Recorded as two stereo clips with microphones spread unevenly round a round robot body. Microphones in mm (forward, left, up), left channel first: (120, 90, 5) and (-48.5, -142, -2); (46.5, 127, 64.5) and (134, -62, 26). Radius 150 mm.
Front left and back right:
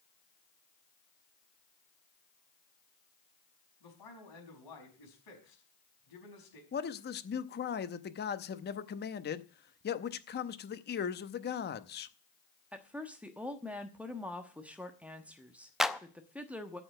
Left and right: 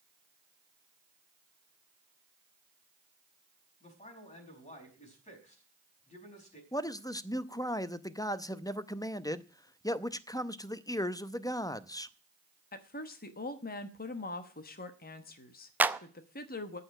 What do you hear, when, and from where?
3.8 s a man speaking: 60° left, 5 m
6.7 s a man speaking: 35° left, 0.7 m
12.7 s a woman speaking: 150° left, 1.0 m
15.8 s a clap: 45° right, 0.6 m